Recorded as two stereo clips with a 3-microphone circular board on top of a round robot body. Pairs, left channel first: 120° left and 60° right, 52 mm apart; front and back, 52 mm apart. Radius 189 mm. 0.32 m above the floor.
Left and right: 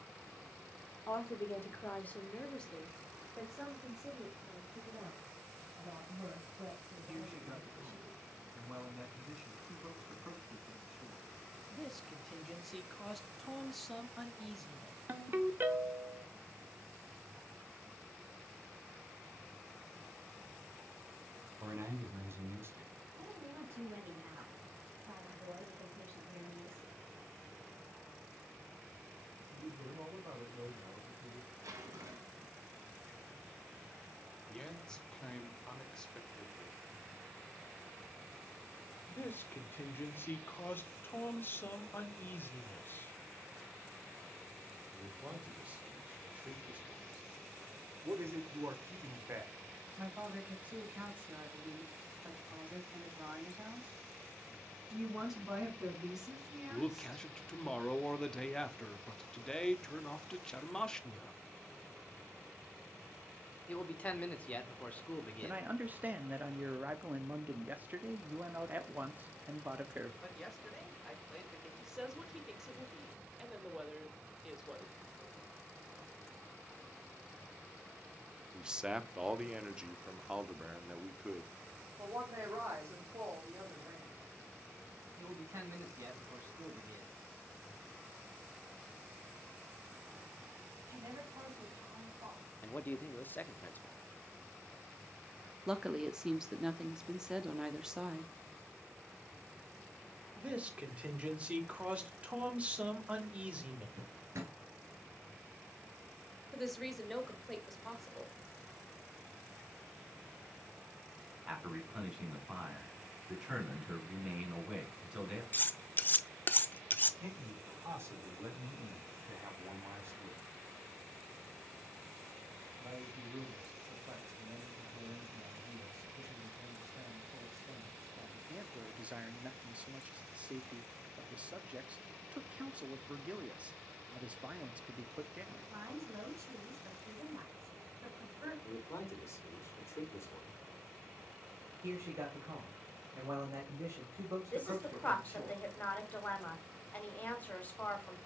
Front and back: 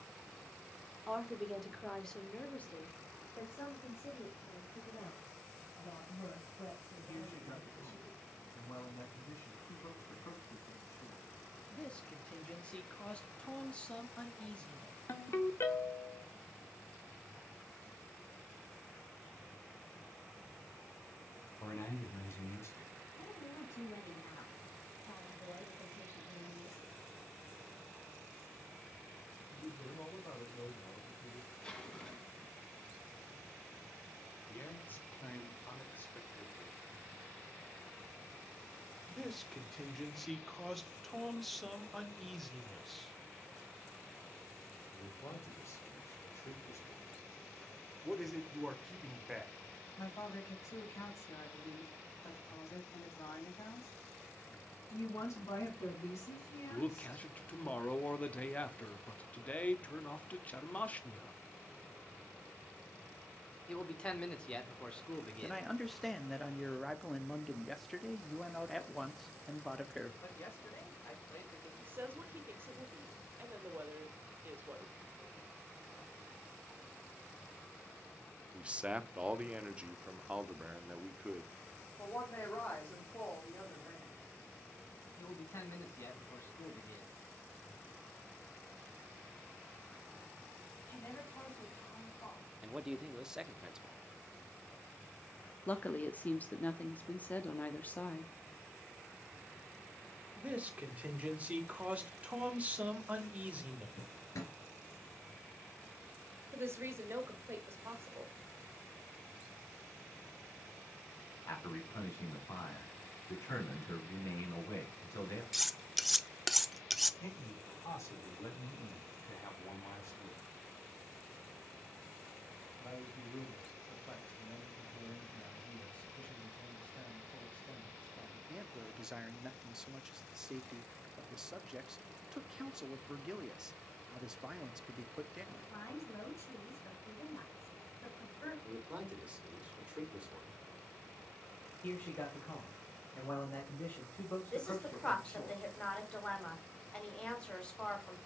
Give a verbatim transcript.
Arthur began to cry so nervously that some considerate folk took it up. About mirth, breadth, and here she got to Italy, and while in that condition, two boats reproached her from the shore. This contingency caused Tom some uneasiness. Or an anger brings a news. I don't want to anyhow, thought the boy with impatient enemies. You've heard all about it, no doubt. The ants came unexpectedly. This contingency caused Tom some uneasiness. In reply to this speech, Trim responds, "What is it you are keeping back?" My father kept two accounts here, I believe, a deposit and a drawing account. Do you want to buy up their leases, he asked? We'll cash it tomorrow or the day after, but today turn off to Charamashnia. It will be ten minutes yet before school begins. Then I understand that on your arrival in London yesterday, you went out at once and bought a pair of... But yesterday, I played the game. He says what he thinks it will be, and then the weather is what it is. We sapped all the energy from Aldebaran that we could. But one may rise and fall the other may. It will be ten minutes yet before school begins. I never paused with Tom Paul. And what do you think of the second principle? Luckily, it seems that nothing has been said on either side. This contingency caused Tom some uneasiness. For this reason, no complaint was possible. After replenishing the fire, determined to remain awake until day. Can't you possibly let me in to have one last look? But I was bewildered, perplexed, and unable to arrange my ideas sufficiently to understand the full extent of his plan. The emperor, desiring nothing so much as the safety of his subjects, took counsel with Virgilius how this violence could be put down. Climb low trees for through the night, but prefer... In reply to this speech, a trick was ordered. Here she got the call, and while in that condition, two boats... This is the crux of the hypnotic dilemma, and the answer is far from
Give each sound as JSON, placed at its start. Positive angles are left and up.
{"t": 1.1, "sound": "a woman speaking", "azimuth_deg": 105, "distance_m": 1.9}
{"t": 7.1, "sound": "a man speaking", "azimuth_deg": 20, "distance_m": 5.0}
{"t": 11.7, "sound": "a man speaking", "azimuth_deg": 35, "distance_m": 1.4}
{"t": 15.1, "sound": "a ringtone", "azimuth_deg": -20, "distance_m": 1.4}
{"t": 21.6, "sound": "a man speaking", "azimuth_deg": -25, "distance_m": 2.0}
{"t": 23.2, "sound": "a woman speaking", "azimuth_deg": -15, "distance_m": 5.0}
{"t": 29.5, "sound": "a man speaking", "azimuth_deg": -25, "distance_m": 4.0}
{"t": 31.6, "sound": "a zipper", "azimuth_deg": -75, "distance_m": 2.5}
{"t": 34.5, "sound": "a man speaking", "azimuth_deg": 45, "distance_m": 2.5}
{"t": 39.1, "sound": "a man speaking", "azimuth_deg": 85, "distance_m": 1.5}
{"t": 44.9, "sound": "a man speaking", "azimuth_deg": 0, "distance_m": 3.0}
{"t": 48.0, "sound": "a man speaking", "azimuth_deg": -90, "distance_m": 1.6}
{"t": 50.0, "sound": "a woman speaking", "azimuth_deg": 0, "distance_m": 4.0}
{"t": 54.9, "sound": "a woman speaking", "azimuth_deg": 20, "distance_m": 4.5}
{"t": 56.7, "sound": "a man speaking", "azimuth_deg": 50, "distance_m": 1.3}
{"t": 63.7, "sound": "a man speaking", "azimuth_deg": 65, "distance_m": 1.7}
{"t": 65.4, "sound": "a man speaking", "azimuth_deg": -85, "distance_m": 1.1}
{"t": 70.2, "sound": "a man speaking", "azimuth_deg": 30, "distance_m": 2.5}
{"t": 71.8, "sound": "a woman speaking", "azimuth_deg": -140, "distance_m": 1.8}
{"t": 78.5, "sound": "a man speaking", "azimuth_deg": -125, "distance_m": 1.1}
{"t": 82.0, "sound": "a woman speaking", "azimuth_deg": -50, "distance_m": 3.5}
{"t": 85.2, "sound": "a man speaking", "azimuth_deg": -25, "distance_m": 4.5}
{"t": 90.9, "sound": "a woman speaking", "azimuth_deg": -50, "distance_m": 3.5}
{"t": 92.6, "sound": "a man speaking", "azimuth_deg": 110, "distance_m": 0.9}
{"t": 95.7, "sound": "a woman speaking", "azimuth_deg": 5, "distance_m": 0.9}
{"t": 100.4, "sound": "a man speaking", "azimuth_deg": -120, "distance_m": 2.0}
{"t": 104.0, "sound": "a drawer", "azimuth_deg": -30, "distance_m": 1.9}
{"t": 106.5, "sound": "a woman speaking", "azimuth_deg": -150, "distance_m": 1.7}
{"t": 111.5, "sound": "a man speaking", "azimuth_deg": 10, "distance_m": 4.5}
{"t": 115.5, "sound": "cutlery clinking", "azimuth_deg": 95, "distance_m": 0.7}
{"t": 117.2, "sound": "a man speaking", "azimuth_deg": -20, "distance_m": 3.5}
{"t": 122.8, "sound": "a man speaking", "azimuth_deg": -60, "distance_m": 3.5}
{"t": 128.5, "sound": "a man speaking", "azimuth_deg": -110, "distance_m": 1.0}
{"t": 135.5, "sound": "a woman speaking", "azimuth_deg": -30, "distance_m": 6.0}
{"t": 138.6, "sound": "a man speaking", "azimuth_deg": 120, "distance_m": 2.5}
{"t": 141.8, "sound": "a man speaking", "azimuth_deg": -50, "distance_m": 3.0}
{"t": 144.5, "sound": "a woman speaking", "azimuth_deg": 65, "distance_m": 2.5}